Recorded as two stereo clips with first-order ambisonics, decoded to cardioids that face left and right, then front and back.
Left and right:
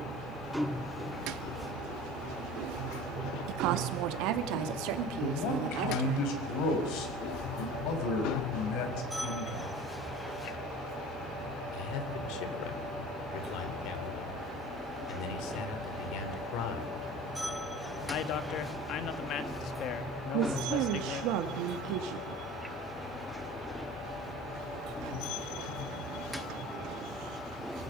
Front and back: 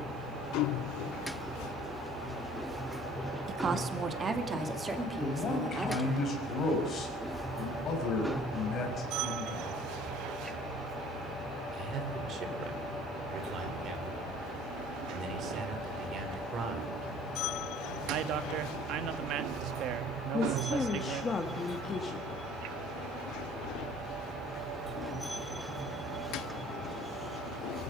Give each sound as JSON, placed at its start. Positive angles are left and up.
{"t": 3.5, "sound": "a woman speaking", "azimuth_deg": -115, "distance_m": 1.9}
{"t": 5.2, "sound": "a man speaking", "azimuth_deg": 60, "distance_m": 5.5}
{"t": 11.7, "sound": "a man speaking", "azimuth_deg": 120, "distance_m": 3.5}
{"t": 18.1, "sound": "a man speaking", "azimuth_deg": 140, "distance_m": 1.3}
{"t": 20.3, "sound": "a woman speaking", "azimuth_deg": -70, "distance_m": 1.5}